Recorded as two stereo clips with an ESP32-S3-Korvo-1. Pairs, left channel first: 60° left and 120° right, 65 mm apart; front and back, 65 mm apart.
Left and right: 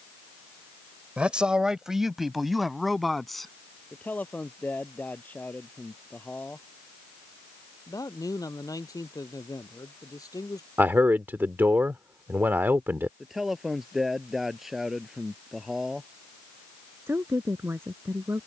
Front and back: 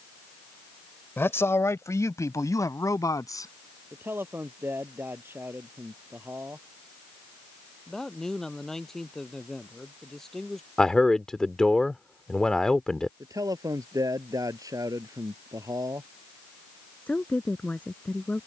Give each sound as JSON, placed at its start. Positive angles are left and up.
{"t": 1.2, "sound": "a man speaking", "azimuth_deg": -50}
{"t": 3.9, "sound": "a man speaking", "azimuth_deg": 125}
{"t": 7.9, "sound": "a man speaking", "azimuth_deg": 80}
{"t": 10.8, "sound": "a man speaking", "azimuth_deg": -75}
{"t": 13.2, "sound": "a man speaking", "azimuth_deg": 155}
{"t": 17.1, "sound": "a woman speaking", "azimuth_deg": -70}